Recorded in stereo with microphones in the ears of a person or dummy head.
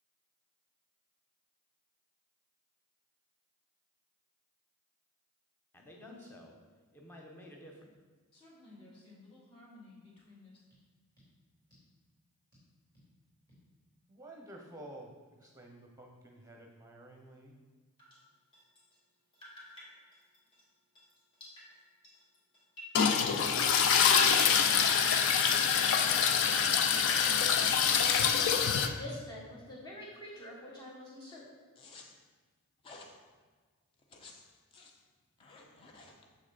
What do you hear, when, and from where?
5.7 s a man speaking: 15° left (ahead or behind), 1.0 m
8.3 s a woman speaking: 30° left (ahead or behind), 3 m
10.7 s tapping: 25° left (ahead or behind), 3 m
14.1 s a man speaking: 10° right (ahead or behind), 1.0 m
18.0 s dripping: 25° left (ahead or behind), 2.5 m
22.9 s a toilet flushing: 70° left (ahead or behind), 0.6 m
29.0 s a woman speaking: 30° left (ahead or behind), 1.5 m
31.8 s a zipper: 30° left (ahead or behind), 0.9 m